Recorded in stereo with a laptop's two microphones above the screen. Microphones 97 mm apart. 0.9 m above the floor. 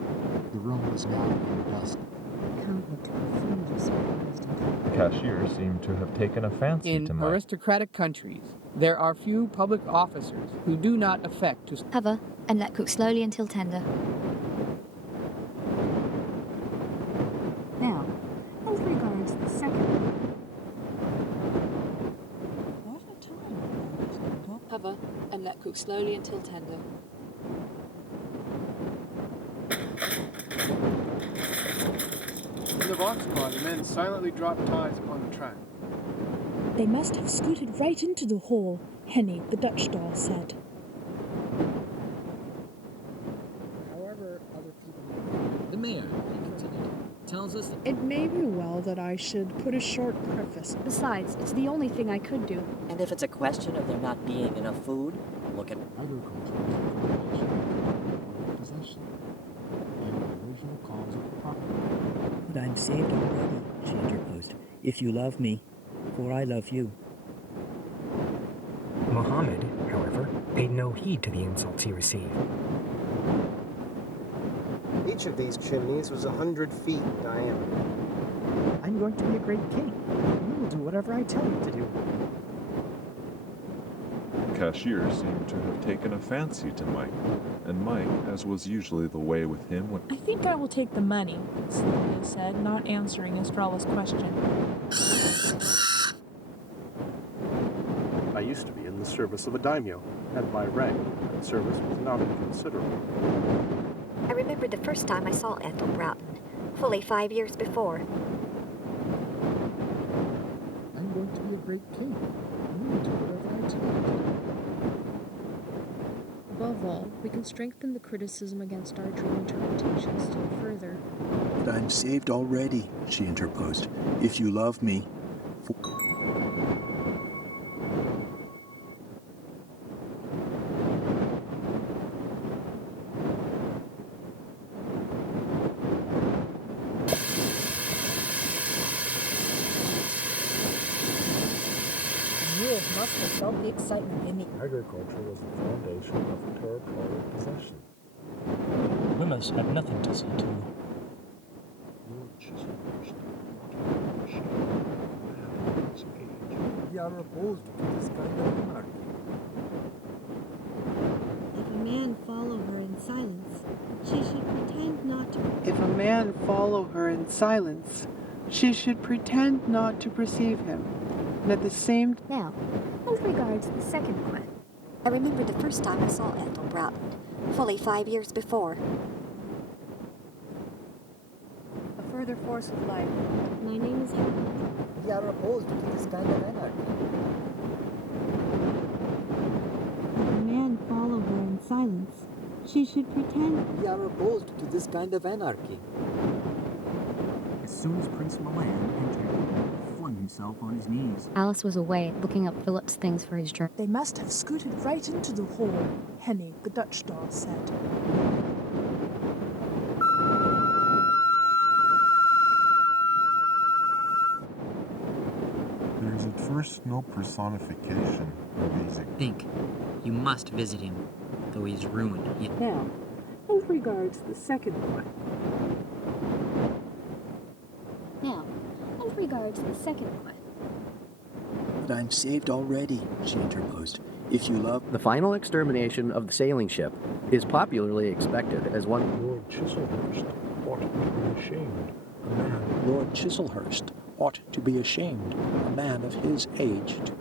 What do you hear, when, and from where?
0.5 s a man speaking: 50° right (ahead or behind)
2.5 s a woman speaking: 30° right (ahead or behind)
4.9 s a man speaking: 15° left (ahead or behind)
6.8 s a man speaking: 65° right (ahead or behind)
11.9 s a woman speaking: 5° right (ahead or behind)
17.8 s a woman speaking: 30° right (ahead or behind)
22.8 s a woman speaking: 80° left
24.7 s a woman speaking: 70° right (ahead or behind)
29.7 s cutlery clinking: 15° right (ahead or behind)
32.8 s a man speaking: 15° left (ahead or behind)
36.8 s a woman speaking: 90° right
43.8 s a man speaking: 45° right (ahead or behind)
45.7 s a man speaking: 60° right (ahead or behind)
47.9 s a woman speaking: centre (ahead or behind)
50.8 s a woman speaking: 10° right (ahead or behind)
52.9 s a man speaking: centre (ahead or behind)
55.9 s a man speaking: 60° right (ahead or behind)
62.5 s a man speaking: 25° right (ahead or behind)
69.1 s a man speaking: 20° left (ahead or behind)
75.0 s a man speaking: 40° left (ahead or behind)
78.8 s a man speaking: 25° right (ahead or behind)
84.5 s a man speaking: 5° right (ahead or behind)
90.1 s a woman speaking: 55° left (ahead or behind)
94.9 s a camera shutter: 55° right (ahead or behind)
98.3 s a man speaking: 30° left (ahead or behind)
104.3 s a woman speaking: 15° left (ahead or behind)
110.9 s a man speaking: 50° right (ahead or behind)
116.5 s a woman speaking: 5° left (ahead or behind)
121.6 s a man speaking: 35° right (ahead or behind)
125.8 s a bell: 55° left (ahead or behind)
137.1 s a running tap: 15° right (ahead or behind)
142.4 s a woman speaking: 65° left (ahead or behind)
144.6 s a man speaking: 25° left (ahead or behind)
149.2 s a man speaking: 85° left
152.0 s a man speaking: 10° right (ahead or behind)
156.8 s a man speaking: 20° left (ahead or behind)
161.6 s a woman speaking: 70° right (ahead or behind)
165.6 s a woman speaking: 15° left (ahead or behind)
172.3 s a woman speaking: 30° right (ahead or behind)
175.1 s a woman speaking: 50° right (ahead or behind)
182.0 s a woman speaking: 30° left (ahead or behind)
183.6 s a woman speaking: 70° right (ahead or behind)
185.0 s a man speaking: 40° right (ahead or behind)
190.2 s a woman speaking: 85° right
193.7 s a man speaking: 70° right (ahead or behind)
197.6 s a man speaking: 25° left (ahead or behind)
201.3 s a woman speaking: 15° right (ahead or behind)
203.8 s a woman speaking: 35° right (ahead or behind)
210.0 s a flute: 30° left (ahead or behind)
216.0 s a man speaking: 25° right (ahead or behind)
219.2 s a man speaking: 5° right (ahead or behind)
222.6 s a woman speaking: 30° left (ahead or behind)
228.2 s a woman speaking: 55° left (ahead or behind)
231.8 s a man speaking: 45° right (ahead or behind)
234.9 s a man speaking: 20° left (ahead or behind)
239.1 s a man speaking: 20° right (ahead or behind)
242.8 s a man speaking: 60° right (ahead or behind)